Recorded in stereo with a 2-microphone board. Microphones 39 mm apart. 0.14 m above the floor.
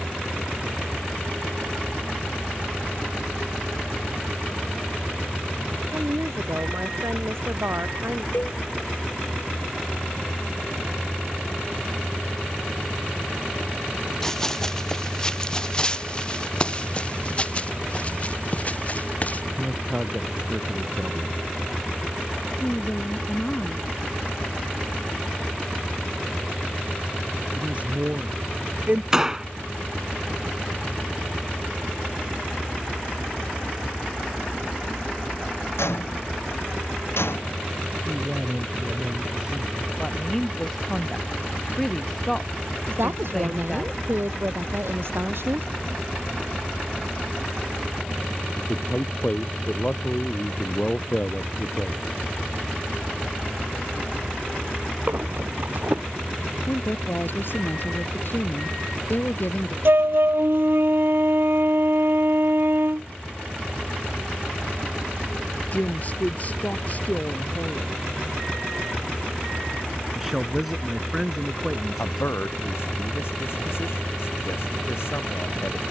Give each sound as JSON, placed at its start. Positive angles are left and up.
{"t": 5.9, "sound": "a woman speaking", "side_deg": -85}
{"t": 8.3, "sound": "a cowbell", "side_deg": 50}
{"t": 14.2, "sound": "running footsteps", "side_deg": 10}
{"t": 19.5, "sound": "a man speaking", "side_deg": -25}
{"t": 22.6, "sound": "a woman speaking", "side_deg": 35}
{"t": 27.6, "sound": "a man speaking", "side_deg": -35}
{"t": 29.1, "sound": "a gunshot", "side_deg": -15}
{"t": 35.8, "sound": "footsteps", "side_deg": 90}
{"t": 38.1, "sound": "a man speaking", "side_deg": -25}
{"t": 40.0, "sound": "a woman speaking", "side_deg": 10}
{"t": 42.9, "sound": "a woman speaking", "side_deg": -70}
{"t": 48.6, "sound": "a man speaking", "side_deg": 35}
{"t": 55.1, "sound": "breathing", "side_deg": -50}
{"t": 56.7, "sound": "a woman speaking", "side_deg": 60}
{"t": 59.9, "sound": "a flute", "side_deg": -70}
{"t": 65.7, "sound": "a woman speaking", "side_deg": 40}
{"t": 70.2, "sound": "a man speaking", "side_deg": -5}
{"t": 72.0, "sound": "a man speaking", "side_deg": 70}